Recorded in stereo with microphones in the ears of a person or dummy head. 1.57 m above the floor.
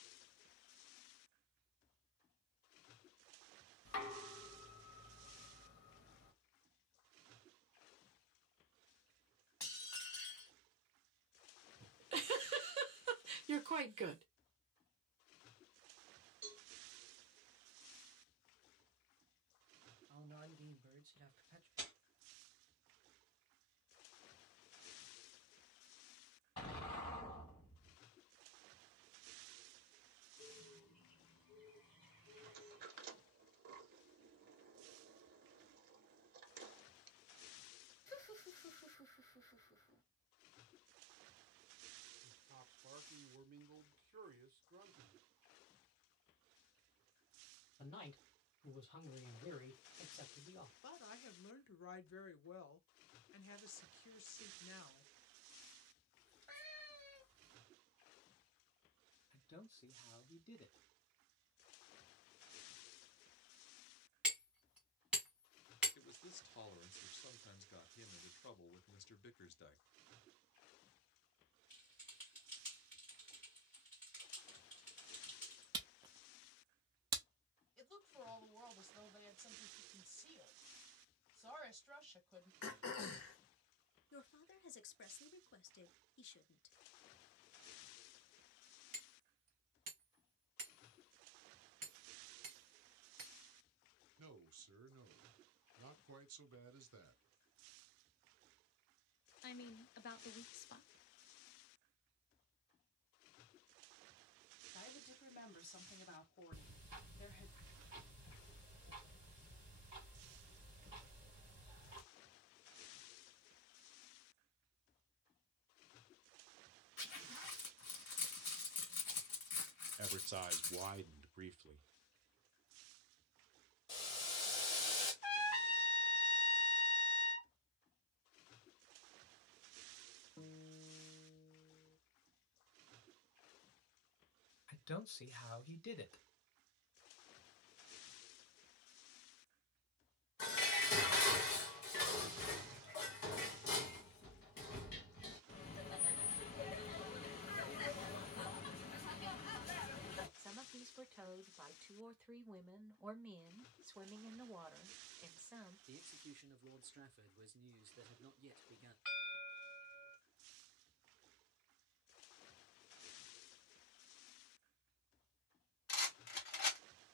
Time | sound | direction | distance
3.9 | knocking | 75° left (ahead or behind) | 1.0 m
9.6 | dishes clattering | 15° left (ahead or behind) | 0.5 m
11.8 | a giggle | 35° right (ahead or behind) | 0.7 m
16.4 | a cowbell | 10° right (ahead or behind) | 1.2 m
20.1 | a man speaking | 40° right (ahead or behind) | 0.7 m
21.8 | tearing paper | 20° right (ahead or behind) | 0.9 m
26.6 | an explosion | 25° left (ahead or behind) | 1.2 m
30.4 | a bird | 5° left (ahead or behind) | 1.6 m
32.5 | a sliding door | 55° right (ahead or behind) | 0.6 m
38.1 | laughter | 15° left (ahead or behind) | 0.9 m
42.2 | a man speaking | 45° right (ahead or behind) | 0.7 m
47.8 | a man speaking | 30° left (ahead or behind) | 1.2 m
50.8 | a woman speaking | 70° left (ahead or behind) | 0.7 m
56.2 | a cat meowing | 5° left (ahead or behind) | 1.4 m
59.3 | a man speaking | 35° left (ahead or behind) | 0.6 m
64.2 | hammering | 5° right (ahead or behind) | 1.2 m
66.0 | a man speaking | 60° left (ahead or behind) | 0.7 m
71.7 | typing on a keyboard | 10° left (ahead or behind) | 1.4 m
75.7 | a camera shutter | 20° right (ahead or behind) | 0.5 m
77.8 | a woman speaking | 5° left (ahead or behind) | 1.3 m
82.6 | throat clearing | 75° left (ahead or behind) | 0.9 m
84.1 | a woman speaking | 60° left (ahead or behind) | 0.6 m
88.9 | hammering | 45° right (ahead or behind) | 0.8 m
94.2 | a man speaking | 75° right (ahead or behind) | 0.7 m
99.4 | a woman speaking | 50° left (ahead or behind) | 0.5 m
104.7 | a woman speaking | 50° left (ahead or behind) | 1.3 m
106.5 | ticking | 15° right (ahead or behind) | 1.3 m
117.0 | a zipper | 45° left (ahead or behind) | 1.9 m
120.0 | a man speaking | 40° right (ahead or behind) | 0.5 m
123.9 | boiling | 25° left (ahead or behind) | 1.5 m
125.2 | a trumpet | 30° left (ahead or behind) | 1.4 m
130.4 | a guitar | 20° left (ahead or behind) | 0.8 m
134.7 | a man speaking | 65° left (ahead or behind) | 0.9 m
140.4 | dishes clattering | 60° left (ahead or behind) | 1.4 m
145.5 | laughter | 35° left (ahead or behind) | 0.6 m
150.4 | a woman speaking | 5° right (ahead or behind) | 0.7 m
155.9 | a man speaking | 50° right (ahead or behind) | 0.7 m
159.1 | a bell | centre (ahead or behind) | 1.8 m
165.9 | a rattle | 55° left (ahead or behind) | 0.9 m